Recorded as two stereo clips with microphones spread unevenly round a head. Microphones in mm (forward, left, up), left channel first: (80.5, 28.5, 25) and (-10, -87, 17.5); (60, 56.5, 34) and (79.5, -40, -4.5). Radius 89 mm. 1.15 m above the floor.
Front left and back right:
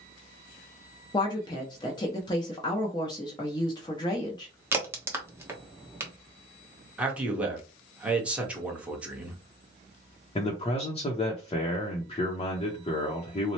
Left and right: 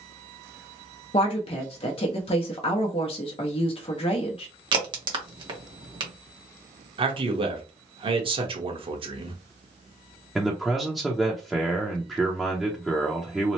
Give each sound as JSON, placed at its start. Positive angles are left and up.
{"t": 1.1, "sound": "a woman speaking", "azimuth_deg": 95, "distance_m": 0.6}
{"t": 4.7, "sound": "a crack", "azimuth_deg": -55, "distance_m": 1.1}
{"t": 7.0, "sound": "a man speaking", "azimuth_deg": -45, "distance_m": 1.2}
{"t": 10.3, "sound": "a man speaking", "azimuth_deg": 0, "distance_m": 0.8}